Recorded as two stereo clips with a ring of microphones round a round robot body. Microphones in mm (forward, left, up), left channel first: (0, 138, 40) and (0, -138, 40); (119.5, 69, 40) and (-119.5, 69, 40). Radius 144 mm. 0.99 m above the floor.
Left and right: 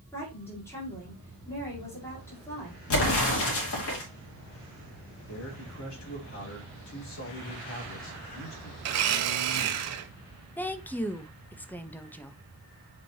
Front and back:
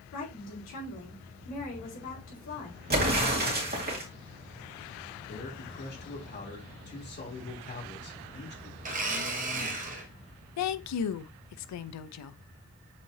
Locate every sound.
0.1 s a woman speaking: 10° left, 4.5 m
2.9 s an explosion: 130° left, 2.5 m
5.3 s a man speaking: 45° left, 3 m
8.8 s a blender: 120° right, 1.0 m
10.6 s a woman speaking: 5° left, 0.7 m